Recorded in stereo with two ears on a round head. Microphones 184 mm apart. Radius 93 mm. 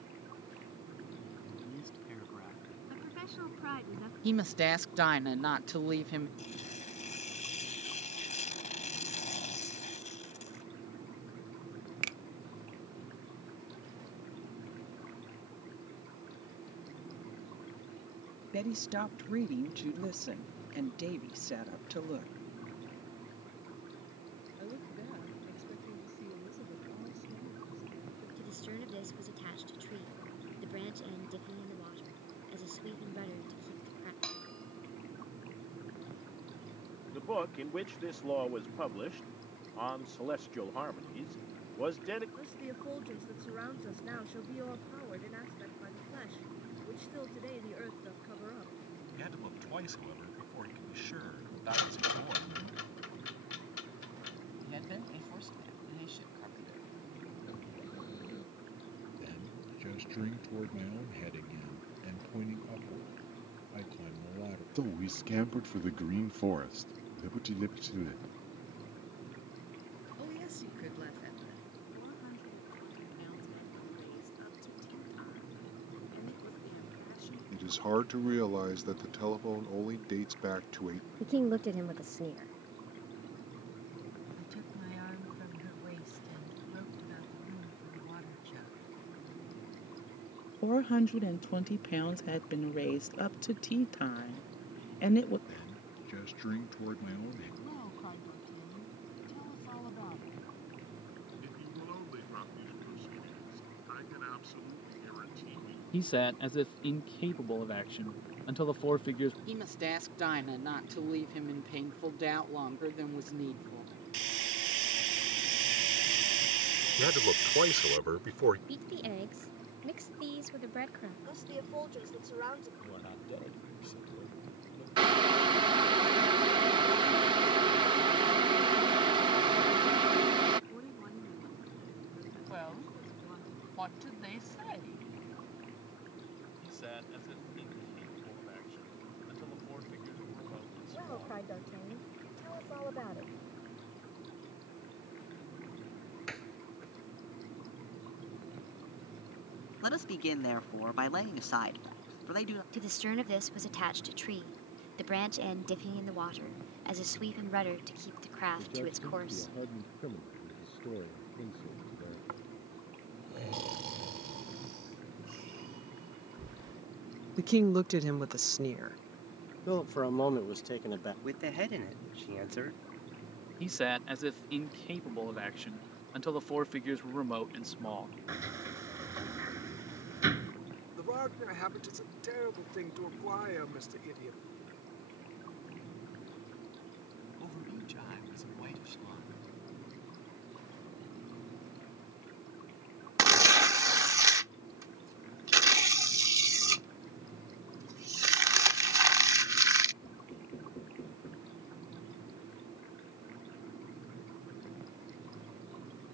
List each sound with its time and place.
1.4 s a woman speaking: 5° left (ahead or behind)
2.9 s a woman speaking: 75° right (ahead or behind)
4.2 s a woman speaking: 55° right (ahead or behind)
6.4 s tearing paper: 35° left (ahead or behind)
12.0 s a finger snap: 75° right (ahead or behind)
18.5 s a woman speaking: 40° right (ahead or behind)
24.6 s a woman speaking: 35° right (ahead or behind)
28.4 s a woman speaking: 30° right (ahead or behind)
34.2 s a bell: 5° left (ahead or behind)
37.1 s a man speaking: centre (ahead or behind)
42.4 s a woman speaking: 5° right (ahead or behind)
49.2 s a man speaking: 60° right (ahead or behind)
51.7 s a rattle: 80° left
54.6 s a man speaking: 25° right (ahead or behind)
57.5 s breathing: 20° left (ahead or behind)
59.2 s a man speaking: 30° right (ahead or behind)
64.8 s a man speaking: 25° right (ahead or behind)
70.2 s a woman speaking: 50° right (ahead or behind)
72.0 s a woman speaking: 75° left (ahead or behind)
77.5 s a man speaking: 20° right (ahead or behind)
81.2 s a woman speaking: 15° right (ahead or behind)
84.4 s a woman speaking: 60° right (ahead or behind)
90.6 s a woman speaking: 40° left (ahead or behind)
95.5 s a man speaking: 60° left (ahead or behind)
97.6 s a woman speaking: 25° left (ahead or behind)
101.4 s a woman speaking: 80° right
105.9 s a man speaking: 25° left (ahead or behind)
109.5 s a woman speaking: 40° right (ahead or behind)
114.1 s hammering: 70° right (ahead or behind)
117.0 s a man speaking: 70° right (ahead or behind)
118.7 s a woman speaking: 45° right (ahead or behind)
121.3 s a woman speaking: 25° right (ahead or behind)
122.8 s a man speaking: 30° left (ahead or behind)
125.0 s boiling: 20° right (ahead or behind)
130.7 s a woman speaking: 5° left (ahead or behind)
132.5 s a woman speaking: centre (ahead or behind)
136.6 s a man speaking: 5° right (ahead or behind)
140.9 s a woman speaking: 15° left (ahead or behind)
146.3 s a door slam: centre (ahead or behind)
149.8 s a man speaking: 75° left (ahead or behind)
152.7 s a woman speaking: 70° right (ahead or behind)
158.6 s a man speaking: 30° left (ahead or behind)
162.3 s snoring: 50° right (ahead or behind)
167.4 s a woman speaking: 20° right (ahead or behind)
169.7 s a man speaking: 20° left (ahead or behind)
171.2 s a man speaking: 55° right (ahead or behind)
173.6 s a man speaking: centre (ahead or behind)
178.3 s a sliding door: 15° right (ahead or behind)
181.0 s a man speaking: 70° right (ahead or behind)
187.4 s a man speaking: 85° right
193.2 s tearing paper: 15° right (ahead or behind)
200.0 s knocking: 25° left (ahead or behind)